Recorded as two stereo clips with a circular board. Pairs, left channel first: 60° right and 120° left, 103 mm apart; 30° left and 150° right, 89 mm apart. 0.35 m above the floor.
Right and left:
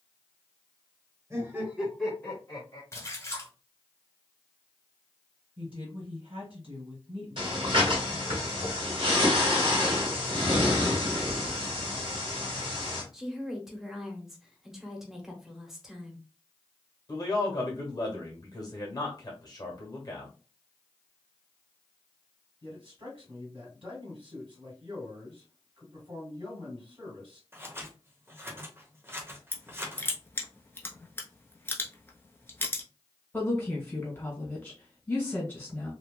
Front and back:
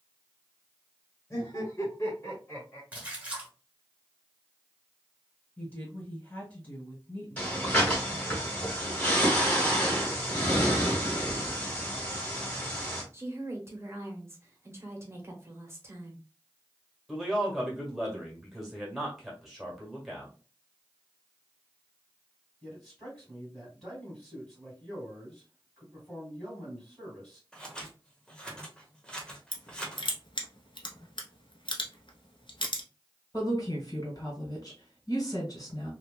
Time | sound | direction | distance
1.3 | laughter | 70° left | 1.3 m
2.9 | a splash | 90° right | 1.1 m
5.6 | a woman speaking | 100° left | 2 m
7.4 | breathing | 100° left | 1.9 m
13.1 | a woman speaking | 160° right | 0.9 m
17.1 | a man speaking | 65° right | 1.5 m
22.6 | a man speaking | 110° left | 2 m
27.5 | scissors | 95° left | 0.8 m
29.5 | crushing | 10° left | 0.8 m
33.3 | a woman speaking | 5° left | 2.0 m